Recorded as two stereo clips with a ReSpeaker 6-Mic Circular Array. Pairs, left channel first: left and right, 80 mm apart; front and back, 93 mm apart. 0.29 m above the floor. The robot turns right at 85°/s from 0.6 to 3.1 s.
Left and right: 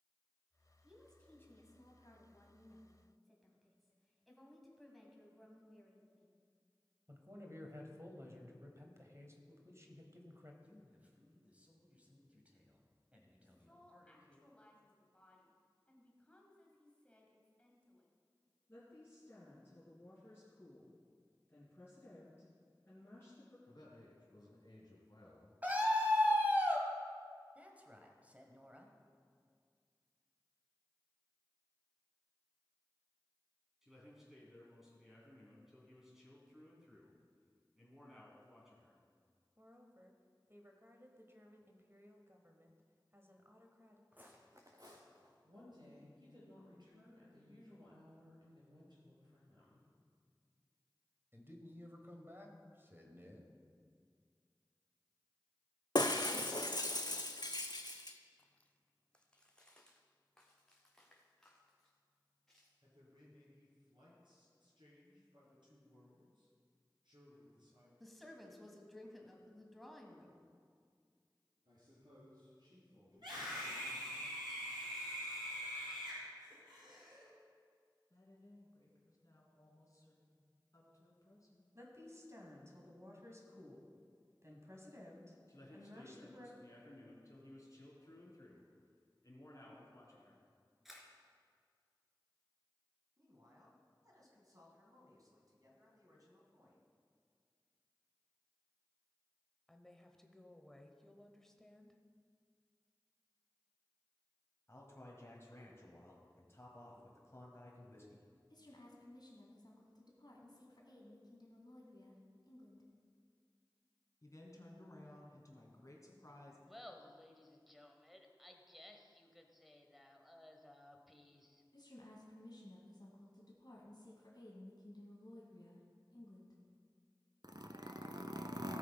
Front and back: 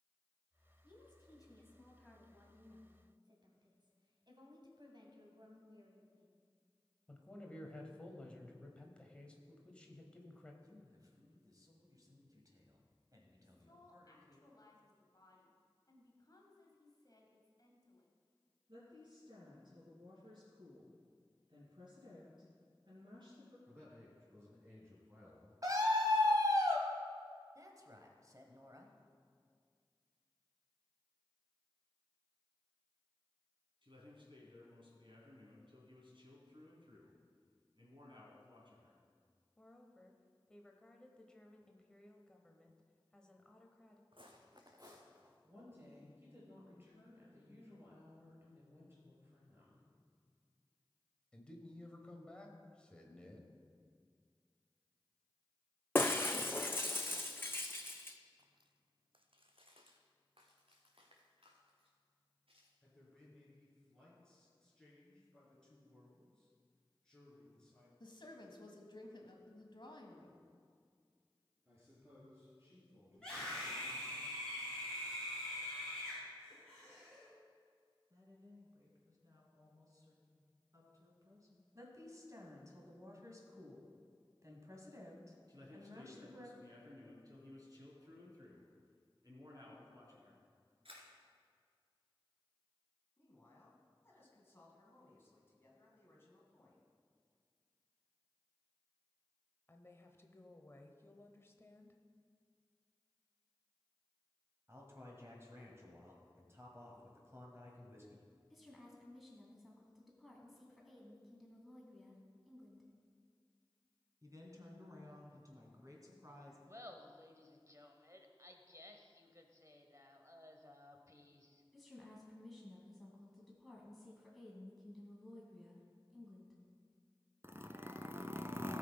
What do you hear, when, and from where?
0.8 s a woman speaking: 15° right, 2 m; by 6.3 s straight behind, 2 m
7.1 s a man speaking: 70° right, 1.4 m
10.6 s a man speaking: 155° right, 1.9 m
13.4 s a woman speaking: 20° left, 1.9 m
18.7 s a woman speaking: 150° left, 3 m
23.7 s a man speaking: 120° left, 2.5 m
25.6 s a scream: 150° right, 2 m
27.6 s a woman speaking: 155° right, 1.2 m
33.8 s a man speaking: 175° right, 3 m
39.6 s a woman speaking: 75° right, 1.1 m
44.1 s footsteps: 165° right, 1.3 m; by 45.3 s 120° right, 2.5 m
45.4 s a woman speaking: 115° right, 4.5 m
51.3 s a man speaking: 70° right, 1.4 m
56.0 s breaking glass: 65° left, 0.8 m
58.4 s footsteps: 155° left, 0.5 m; by 62.7 s 175° left, 3.5 m
62.8 s a man speaking: 80° right, 4.5 m
68.0 s a woman speaking: straight ahead, 1.5 m
71.7 s a man speaking: 110° right, 4.5 m
73.1 s a scream: 80° right, 3.5 m
78.1 s a woman speaking: 130° left, 3 m
81.8 s a woman speaking: 135° right, 2.0 m
85.5 s a man speaking: 135° left, 3.5 m
90.8 s a camera shutter: straight behind, 2 m
93.2 s a man speaking: 60° right, 3 m
99.7 s a woman speaking: 10° left, 0.9 m
104.7 s a man speaking: 130° left, 1.8 m
108.5 s a woman speaking: 90° left, 2.5 m
114.2 s a woman speaking: 130° left, 2.5 m
116.7 s laughter: 175° right, 1.0 m
121.7 s a woman speaking: 90° left, 1.7 m
127.4 s a zipper: 115° right, 0.6 m